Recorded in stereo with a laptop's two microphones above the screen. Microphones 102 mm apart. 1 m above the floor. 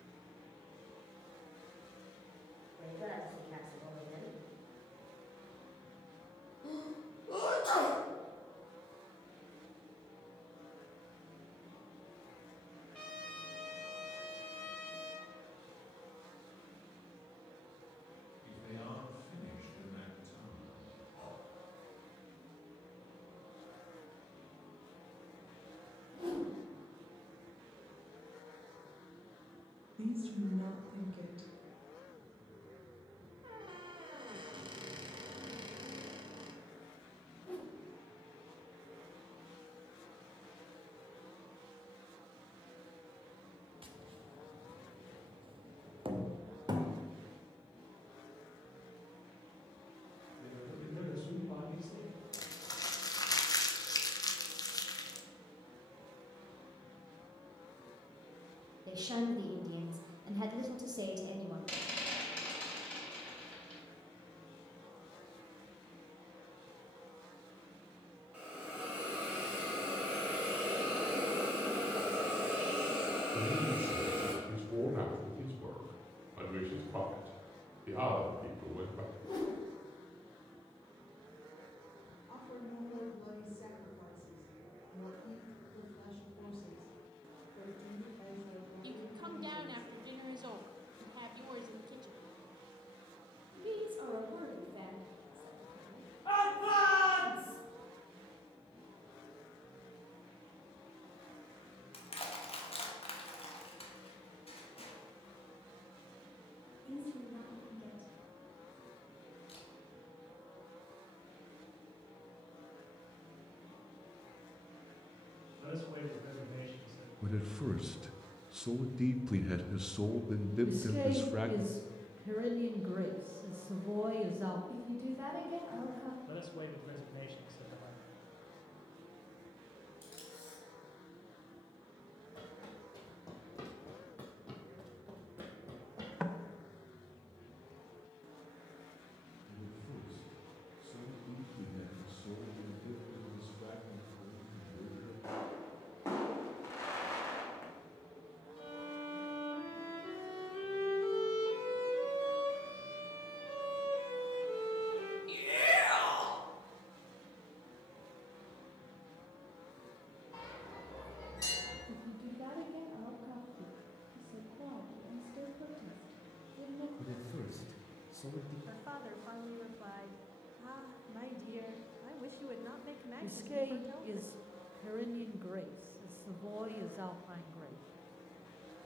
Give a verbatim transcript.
왜 그래? Cats going If they aren't finished in that time. Please do not think it. They shunned the Indians and had little to say to anyone. The is worn out with his work and wishes quiet. The other people went back. Offer no more bloody sacrifices, nor eat the flesh of horses. You can come down after dinner is over and have yours in the kitchen. These are a herding family. Advance! These are not forget. Let us wait for reservations. When at first, so deeply had his soul been dipped in this fragment. Is Carillion grace, and Savoy is out. If you do that again, I'll come. Let us wait with resignation, said the heart. And at first, so deeply had his soul been dipped in this fragment. Her father finally replied, "Ah, my dear, I wish you would not make Max." Biscay is Carillion grace, and Savoy is Alpine grace.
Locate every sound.
2.8 s a woman speaking: 10° right (ahead or behind), 1.4 m
6.6 s a sneeze: 50° left (ahead or behind), 0.6 m
12.9 s a trumpet: 10° left (ahead or behind), 3.5 m
18.4 s a man speaking: 25° left (ahead or behind), 3 m
21.1 s breathing: 60° left (ahead or behind), 1.6 m
26.1 s a whoosh: 50° right (ahead or behind), 1.8 m
30.0 s a woman speaking: 65° right (ahead or behind), 1.3 m
33.4 s a squeak: 50° right (ahead or behind), 0.6 m
37.4 s a whoosh: 15° left (ahead or behind), 0.8 m
43.8 s tapping: 60° right (ahead or behind), 0.8 m
46.7 s a thud: 45° right (ahead or behind), 0.9 m
50.4 s a man speaking: 45° left (ahead or behind), 2.5 m
52.3 s crumpling: 35° left (ahead or behind), 0.6 m
58.9 s a woman speaking: 40° right (ahead or behind), 0.9 m
61.7 s a rattle: 10° left (ahead or behind), 2.5 m
68.3 s a hiss: 10° right (ahead or behind), 1.6 m
73.3 s a man speaking: 20° right (ahead or behind), 2.5 m
79.2 s a whoosh: 45° left (ahead or behind), 2 m
82.3 s a woman speaking: 65° left (ahead or behind), 3 m
88.8 s a woman speaking: 45° right (ahead or behind), 0.7 m
93.5 s a woman speaking: 55° right (ahead or behind), 1.4 m
96.2 s a shout: 50° left (ahead or behind), 1.3 m
101.9 s crushing: 70° left (ahead or behind), 1.1 m
106.8 s a woman speaking: 20° left (ahead or behind), 3 m
109.5 s a camera shutter: 65° left (ahead or behind), 3 m
115.6 s a man speaking: 40° right (ahead or behind), 1.7 m
117.2 s a man speaking: 5° right (ahead or behind), 0.5 m
120.6 s a man speaking: 20° right (ahead or behind), 0.7 m
124.7 s a woman speaking: 25° right (ahead or behind), 1.2 m
126.3 s a man speaking: 45° left (ahead or behind), 0.7 m
130.0 s tape being pulled: 20° left (ahead or behind), 1.8 m
132.3 s footsteps: 50° left (ahead or behind), 3 m; by 136.1 s 35° right (ahead or behind), 1.9 m
136.2 s knocking: 5° right (ahead or behind), 0.5 m
139.5 s a man speaking: 60° left (ahead or behind), 1.0 m
145.2 s a pop: 25° left (ahead or behind), 1.6 m
148.6 s a violin: 75° left (ahead or behind), 2.5 m
155.3 s a shout: 55° left (ahead or behind), 1.4 m
160.3 s a bell: 35° left (ahead or behind), 3 m
161.9 s a woman speaking: 55° right (ahead or behind), 0.5 m
167.0 s a man speaking: 30° left (ahead or behind), 0.6 m
168.7 s a woman speaking: 25° right (ahead or behind), 0.6 m
173.2 s a man speaking: 20° right (ahead or behind), 0.5 m